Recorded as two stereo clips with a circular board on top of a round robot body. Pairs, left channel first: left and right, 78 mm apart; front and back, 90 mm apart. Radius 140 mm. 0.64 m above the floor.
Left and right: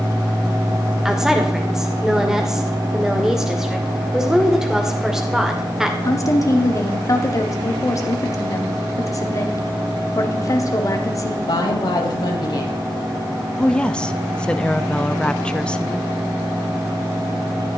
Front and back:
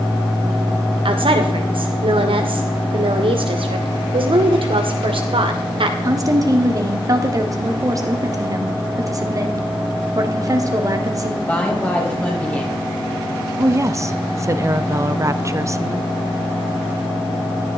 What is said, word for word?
Outside of France, Milaness, the Milanese district, was Louis the twelfth's first thought. At Constantine the Vain felt that there was no force open to him but to submit, for he confessed to a lack of sympathy. By and by the fun began. Oh yes, said Arabella rapturously.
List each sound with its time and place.
1.1 s a woman speaking: 170° right, 2.5 m
6.0 s a woman speaking: 135° left, 2 m
11.4 s a woman speaking: 70° left, 5 m
13.6 s a woman speaking: 160° left, 1.0 m